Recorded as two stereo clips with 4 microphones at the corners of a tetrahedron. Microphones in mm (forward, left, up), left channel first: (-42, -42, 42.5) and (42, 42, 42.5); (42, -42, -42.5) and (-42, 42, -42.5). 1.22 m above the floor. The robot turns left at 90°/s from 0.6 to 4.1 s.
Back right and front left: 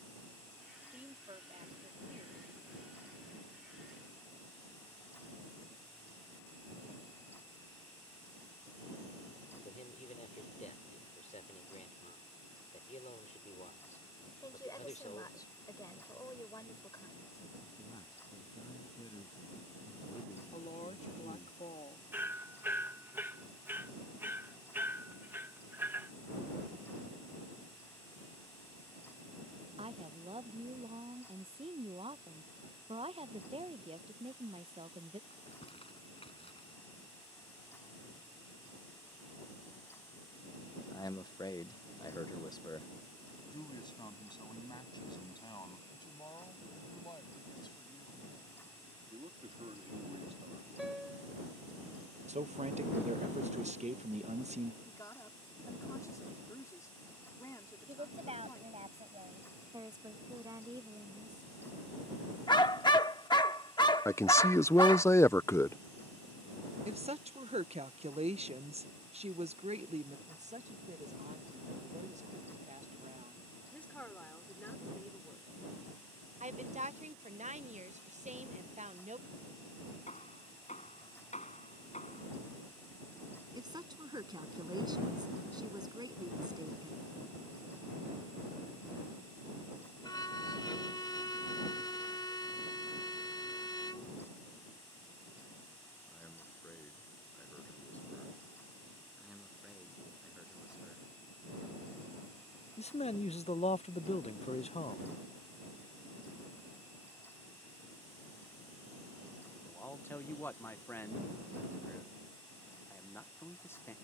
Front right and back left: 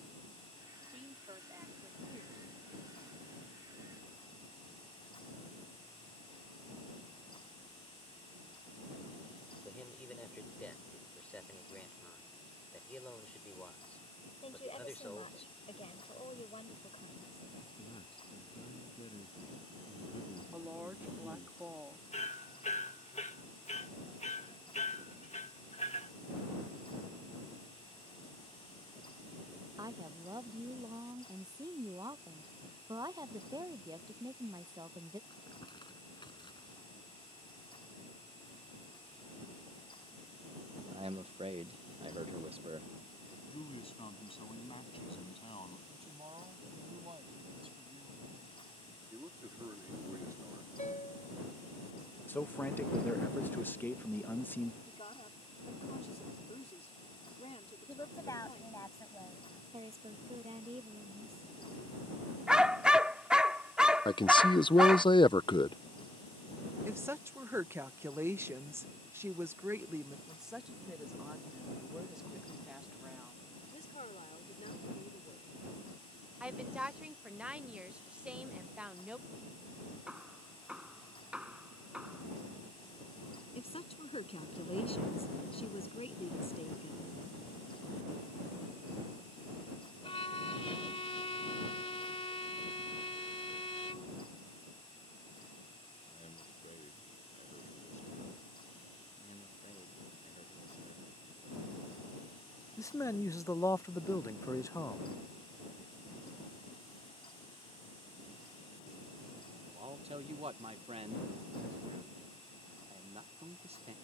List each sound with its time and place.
0.9 s a woman speaking: 130° left; by 2.5 s 15° right
9.7 s a man speaking: 125° right
14.4 s a woman speaking: 75° right
17.6 s a man speaking: 85° right
20.5 s a woman speaking: 145° right
22.1 s hammering: 25° right
29.8 s a woman speaking: 80° left
35.3 s crumpling: 95° right
40.9 s a man speaking: 170° left
43.5 s a man speaking: 80° right
45.9 s a woman speaking: 175° left
49.1 s a man speaking: 75° left
50.8 s a piano: 40° right
52.3 s a man speaking: 30° left
54.9 s a woman speaking: 75° right
57.9 s a woman speaking: 15° left
59.7 s a woman speaking: 100° left
62.5 s a dog barking: 145° right
64.0 s a man speaking: 75° right
66.8 s a woman speaking: 70° left
70.3 s a woman speaking: 50° left
73.7 s a woman speaking: 55° right
76.4 s a woman speaking: 55° left
80.1 s hammering: 140° right
83.5 s a woman speaking: 10° right
90.0 s a violin: 80° right
96.1 s a man speaking: 60° right
99.2 s a man speaking: 40° right
102.8 s a man speaking: 110° right
109.7 s a man speaking: 155° left